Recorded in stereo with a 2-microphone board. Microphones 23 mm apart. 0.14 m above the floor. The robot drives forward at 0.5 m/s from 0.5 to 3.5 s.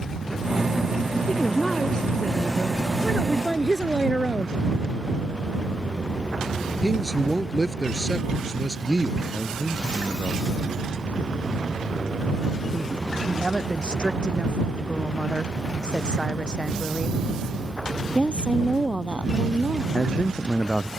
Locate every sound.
1.3 s a woman speaking: 25° left (ahead or behind); by 4.5 s 15° left (ahead or behind)
6.8 s a man speaking: centre (ahead or behind)
9.3 s a man speaking: 75° right (ahead or behind)
13.3 s a woman speaking: 35° left (ahead or behind)
18.1 s a woman speaking: 55° right (ahead or behind)
19.9 s a man speaking: 45° left (ahead or behind)